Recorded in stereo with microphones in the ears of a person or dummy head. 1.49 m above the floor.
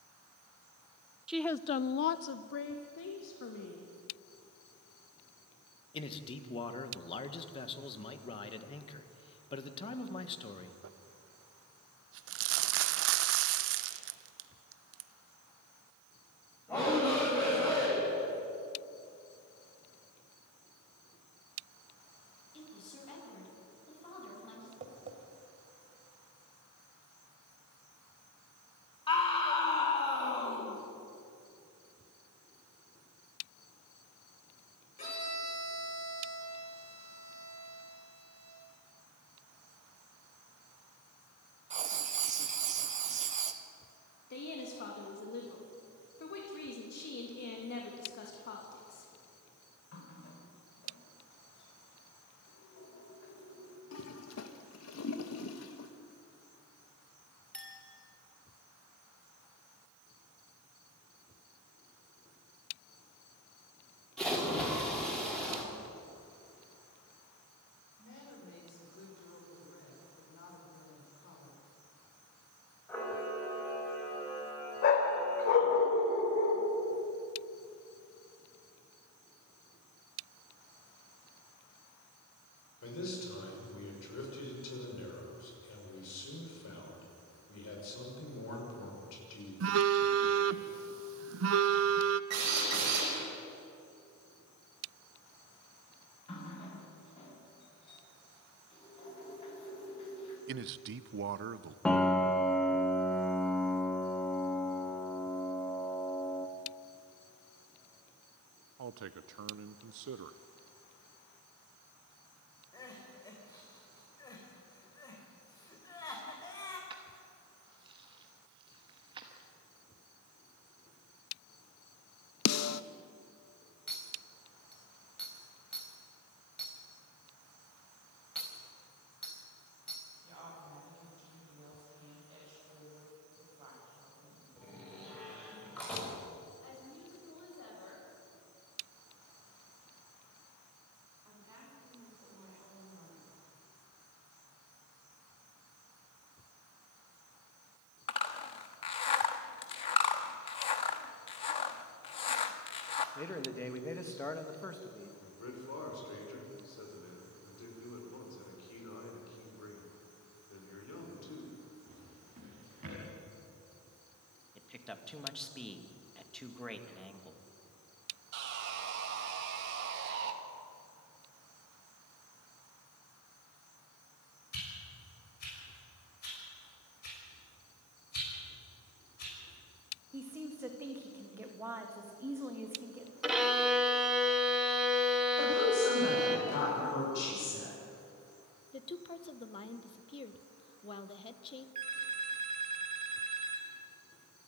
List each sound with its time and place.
1.3 s a woman speaking: 5° right (ahead or behind), 0.6 m; by 3.9 s 65° left (ahead or behind), 2.5 m
5.9 s a man speaking: 30° left (ahead or behind), 1.5 m
10.8 s crumpling: 75° right (ahead or behind), 0.8 m
16.7 s a shout: 10° left (ahead or behind), 7.5 m
22.5 s a woman speaking: 35° left (ahead or behind), 9 m
24.8 s tapping: 30° right (ahead or behind), 1.8 m
29.1 s a scream: 30° left (ahead or behind), 4 m
35.0 s a violin: 40° left (ahead or behind), 8.5 m
41.7 s writing: 35° right (ahead or behind), 1.1 m
44.3 s a woman speaking: 60° left (ahead or behind), 3 m
49.9 s a running tap: 65° left (ahead or behind), 3.5 m
53.9 s a toilet flushing: 80° left, 1.6 m
57.5 s a clink: 5° left (ahead or behind), 5.5 m
64.2 s a splash: 5° left (ahead or behind), 4.5 m
68.0 s a woman speaking: 70° left (ahead or behind), 6.5 m
72.9 s a camera shutter: 15° left (ahead or behind), 8 m
74.8 s a dog barking: 55° left (ahead or behind), 3 m
82.8 s a man speaking: 75° left (ahead or behind), 6 m
89.6 s a phone buzzing: 80° right, 0.6 m
92.3 s a drill: 60° right (ahead or behind), 5.5 m
96.3 s a running tap: 30° left (ahead or behind), 8 m
100.5 s a man speaking: 60° right (ahead or behind), 0.7 m
101.8 s a piano: 10° left (ahead or behind), 1.7 m
108.8 s a man speaking: 70° right (ahead or behind), 0.5 m
112.7 s crying: 25° left (ahead or behind), 3.5 m
116.9 s keys jangling: 25° right (ahead or behind), 1.2 m
122.5 s a snare drum: 80° left, 0.8 m
123.9 s a clink: 5° left (ahead or behind), 4.5 m
130.2 s a woman speaking: 30° right (ahead or behind), 8.5 m
134.6 s a door slam: 10° left (ahead or behind), 6.5 m
136.6 s a woman speaking: 80° left, 9 m
141.2 s a woman speaking: 20° right (ahead or behind), 5 m
148.1 s a zipper: 35° left (ahead or behind), 1.1 m
153.2 s a man speaking: 15° left (ahead or behind), 1.8 m
155.2 s a man speaking: 85° left, 5.5 m
161.9 s a drawer: 40° right (ahead or behind), 6 m
164.6 s a man speaking: 5° left (ahead or behind), 1.9 m
168.3 s sawing: 65° right (ahead or behind), 1.7 m
174.5 s a whoosh: 55° left (ahead or behind), 6 m
180.1 s a woman speaking: 10° right (ahead or behind), 2.5 m
183.2 s a violin: 5° right (ahead or behind), 2 m
185.4 s a woman speaking: 65° left (ahead or behind), 6 m
188.7 s a woman speaking: 30° left (ahead or behind), 1.2 m
191.8 s a phone ringing: 40° right (ahead or behind), 2.5 m